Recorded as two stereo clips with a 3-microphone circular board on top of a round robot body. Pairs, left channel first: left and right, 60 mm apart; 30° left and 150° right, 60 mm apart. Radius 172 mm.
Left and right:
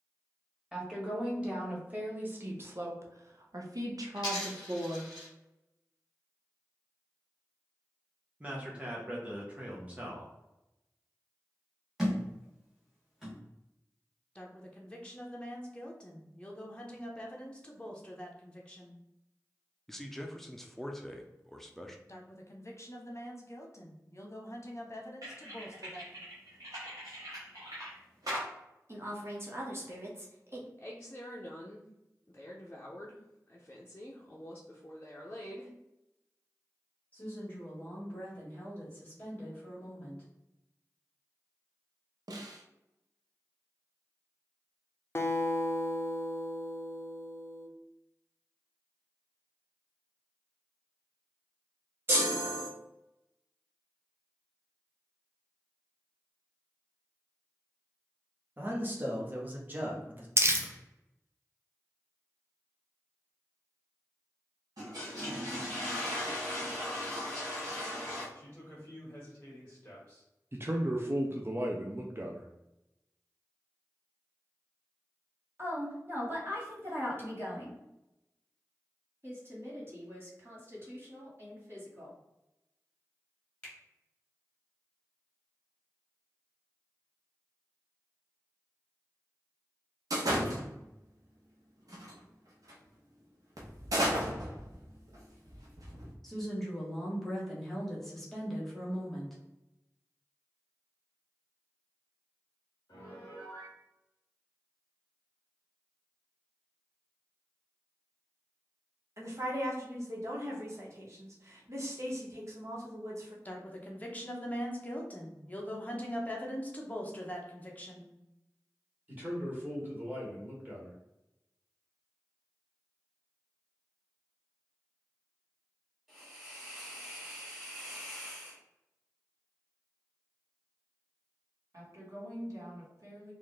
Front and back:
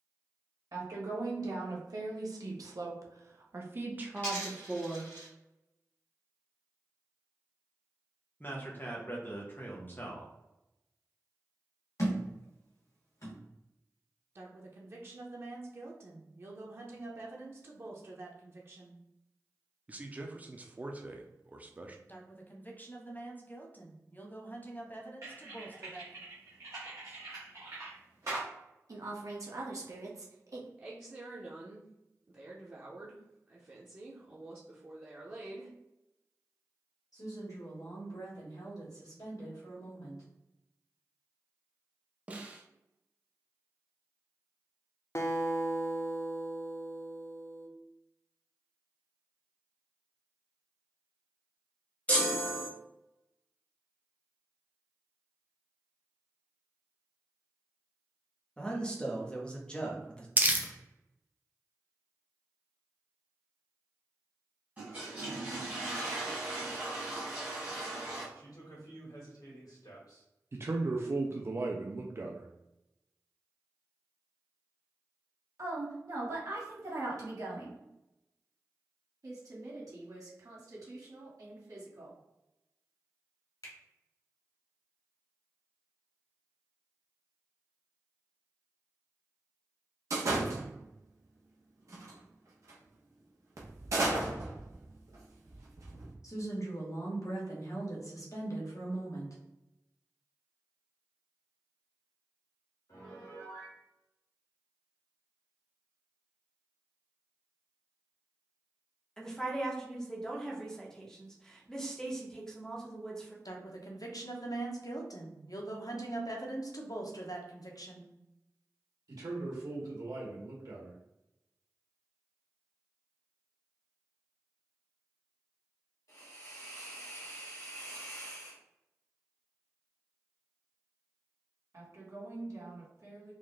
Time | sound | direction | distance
0.7 | a woman speaking | 170° right | 1.8 m
4.2 | a dropped coin | 90° left | 0.6 m
8.4 | a man speaking | 25° right | 0.8 m
12.0 | a thud | 5° right | 1.3 m
14.3 | a woman speaking | 165° left | 0.7 m
19.9 | a man speaking | 170° left | 0.7 m
22.1 | a woman speaking | 80° left | 1.0 m
25.2 | typing on a keyboard | 115° right | 0.6 m
28.9 | a woman speaking | 135° right | 1.4 m
30.8 | a woman speaking | 150° left | 0.6 m
37.1 | a woman speaking | 30° left | 1.6 m
42.3 | a snare drum | 80° right | 0.6 m
45.1 | a guitar | 50° left | 0.7 m
52.1 | a chime | 40° right | 0.9 m
58.6 | a man speaking | 40° right | 1.2 m
60.4 | crumpling | 100° right | 0.8 m
64.8 | a toilet flushing | 85° right | 1.6 m
68.3 | a man speaking | 25° left | 1.8 m
70.5 | a man speaking | 125° right | 0.6 m
75.6 | a woman speaking | 140° right | 2.0 m
79.2 | a woman speaking | 135° right | 2 m
83.6 | a finger snap | 20° left | 1.9 m
90.1 | a door slam | 115° right | 0.8 m
96.2 | a woman speaking | 5° left | 1.4 m
102.9 | a piano | 60° left | 0.7 m
109.2 | a woman speaking | 50° right | 1.1 m
113.5 | a woman speaking | 25° left | 0.9 m
119.1 | a man speaking | 150° right | 1.6 m
126.1 | a hiss | straight ahead | 1.5 m
131.7 | a woman speaking | 115° right | 2 m